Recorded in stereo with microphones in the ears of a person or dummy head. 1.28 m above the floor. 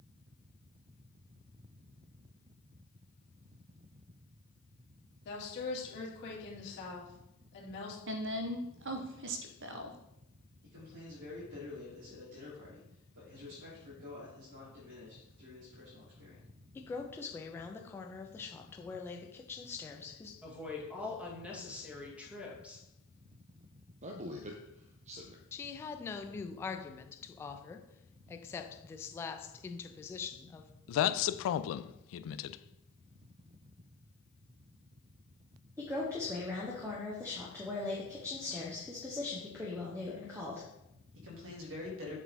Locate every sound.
5.2 s a woman speaking: 65° left (ahead or behind), 2.5 m
8.1 s a woman speaking: 60° right (ahead or behind), 0.8 m
10.6 s a man speaking: 85° right, 3 m
16.8 s a woman speaking: 15° left (ahead or behind), 0.7 m
20.4 s a woman speaking: 5° right (ahead or behind), 1.7 m
24.0 s a man speaking: 35° right (ahead or behind), 0.6 m
25.5 s a woman speaking: 15° left (ahead or behind), 0.7 m
30.9 s a man speaking: 75° left (ahead or behind), 0.5 m
35.8 s a woman speaking: 15° right (ahead or behind), 1.1 m
41.1 s a man speaking: 70° right (ahead or behind), 2 m